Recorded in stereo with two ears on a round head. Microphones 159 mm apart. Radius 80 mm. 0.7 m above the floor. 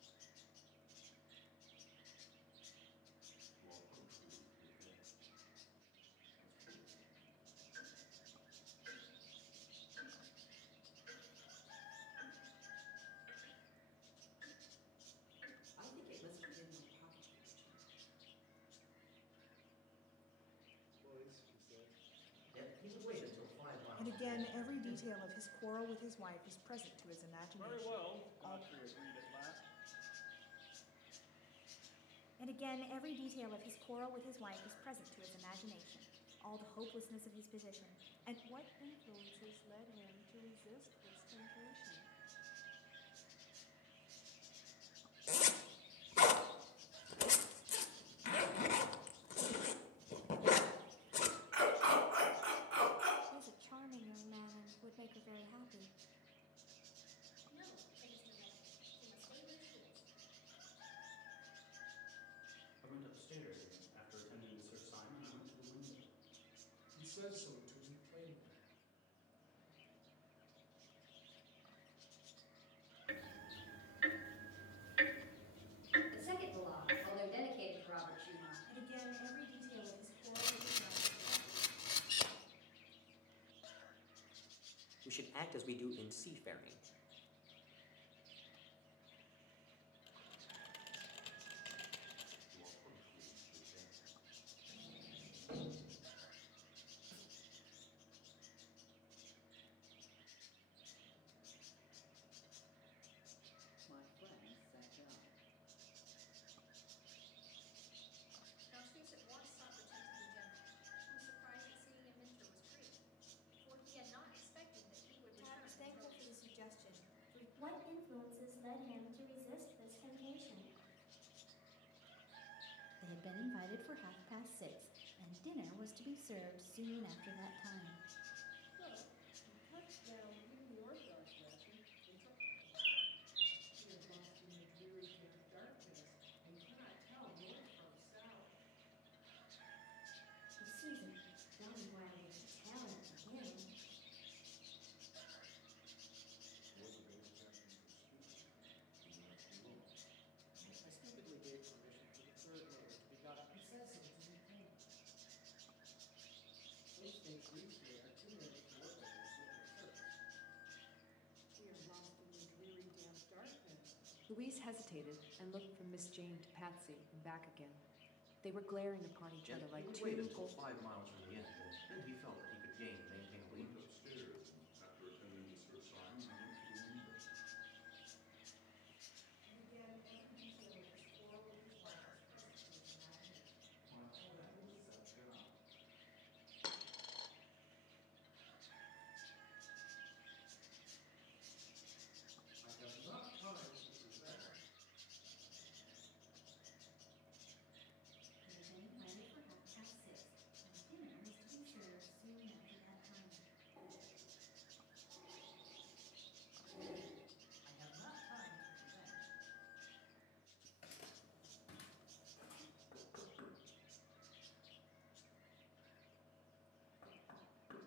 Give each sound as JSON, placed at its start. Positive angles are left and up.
{"t": 3.6, "sound": "a man speaking", "side_deg": -60, "distance_m": 4.0}
{"t": 6.7, "sound": "ticking", "side_deg": -60, "distance_m": 2.5}
{"t": 13.4, "sound": "ticking", "side_deg": -25, "distance_m": 1.4}
{"t": 15.8, "sound": "a woman speaking", "side_deg": -40, "distance_m": 3.0}
{"t": 21.0, "sound": "a man speaking", "side_deg": -45, "distance_m": 1.9}
{"t": 22.5, "sound": "a man speaking", "side_deg": -45, "distance_m": 2.5}
{"t": 24.0, "sound": "a woman speaking", "side_deg": 20, "distance_m": 0.6}
{"t": 27.6, "sound": "a man speaking", "side_deg": 20, "distance_m": 0.9}
{"t": 32.4, "sound": "a woman speaking", "side_deg": 10, "distance_m": 0.6}
{"t": 38.5, "sound": "a woman speaking", "side_deg": 5, "distance_m": 0.7}
{"t": 45.3, "sound": "a zipper", "side_deg": 40, "distance_m": 0.7}
{"t": 51.5, "sound": "a dog barking", "side_deg": -80, "distance_m": 3.0}
{"t": 53.3, "sound": "a woman speaking", "side_deg": -25, "distance_m": 0.5}
{"t": 57.5, "sound": "a woman speaking", "side_deg": 40, "distance_m": 2.5}
{"t": 62.8, "sound": "a man speaking", "side_deg": 30, "distance_m": 2.0}
{"t": 67.0, "sound": "a man speaking", "side_deg": -75, "distance_m": 2.0}
{"t": 73.1, "sound": "ticking", "side_deg": -80, "distance_m": 0.9}
{"t": 76.1, "sound": "a woman speaking", "side_deg": -55, "distance_m": 5.0}
{"t": 78.7, "sound": "a woman speaking", "side_deg": -55, "distance_m": 4.5}
{"t": 80.3, "sound": "a camera shutter", "side_deg": 25, "distance_m": 0.7}
{"t": 85.0, "sound": "a man speaking", "side_deg": 15, "distance_m": 0.7}
{"t": 90.1, "sound": "typing on a keyboard", "side_deg": 30, "distance_m": 0.7}
{"t": 92.5, "sound": "a man speaking", "side_deg": -25, "distance_m": 2.5}
{"t": 94.7, "sound": "a sliding door", "side_deg": -60, "distance_m": 1.8}
{"t": 97.1, "sound": "a snare drum", "side_deg": -80, "distance_m": 1.4}
{"t": 103.9, "sound": "a man speaking", "side_deg": 45, "distance_m": 0.8}
{"t": 108.7, "sound": "a woman speaking", "side_deg": -5, "distance_m": 2.5}
{"t": 115.4, "sound": "a woman speaking", "side_deg": 40, "distance_m": 1.3}
{"t": 117.6, "sound": "a woman speaking", "side_deg": -20, "distance_m": 4.0}
{"t": 123.0, "sound": "a woman speaking", "side_deg": -25, "distance_m": 0.6}
{"t": 128.8, "sound": "a woman speaking", "side_deg": 25, "distance_m": 1.6}
{"t": 132.4, "sound": "a bird", "side_deg": -10, "distance_m": 1.5}
{"t": 133.8, "sound": "a woman speaking", "side_deg": -60, "distance_m": 4.5}
{"t": 140.6, "sound": "a woman speaking", "side_deg": -65, "distance_m": 2.0}
{"t": 146.6, "sound": "a man speaking", "side_deg": -65, "distance_m": 4.5}
{"t": 150.8, "sound": "a man speaking", "side_deg": -30, "distance_m": 1.5}
{"t": 153.5, "sound": "a man speaking", "side_deg": -50, "distance_m": 3.5}
{"t": 157.0, "sound": "a man speaking", "side_deg": 5, "distance_m": 1.7}
{"t": 161.6, "sound": "a woman speaking", "side_deg": -20, "distance_m": 1.4}
{"t": 164.3, "sound": "a woman speaking", "side_deg": -5, "distance_m": 0.7}
{"t": 169.5, "sound": "a man speaking", "side_deg": 5, "distance_m": 1.6}
{"t": 173.5, "sound": "a man speaking", "side_deg": -30, "distance_m": 5.0}
{"t": 179.4, "sound": "a woman speaking", "side_deg": -35, "distance_m": 3.0}
{"t": 183.9, "sound": "a man speaking", "side_deg": -75, "distance_m": 3.0}
{"t": 186.6, "sound": "a dropped coin", "side_deg": 25, "distance_m": 0.7}
{"t": 192.6, "sound": "a man speaking", "side_deg": -55, "distance_m": 5.0}
{"t": 198.4, "sound": "a woman speaking", "side_deg": -50, "distance_m": 5.0}
{"t": 203.8, "sound": "breathing", "side_deg": -10, "distance_m": 0.6}
{"t": 207.7, "sound": "a man speaking", "side_deg": -70, "distance_m": 2.5}
{"t": 210.7, "sound": "footsteps", "side_deg": 35, "distance_m": 0.7}
{"t": 212.9, "sound": "knocking", "side_deg": 35, "distance_m": 2.5}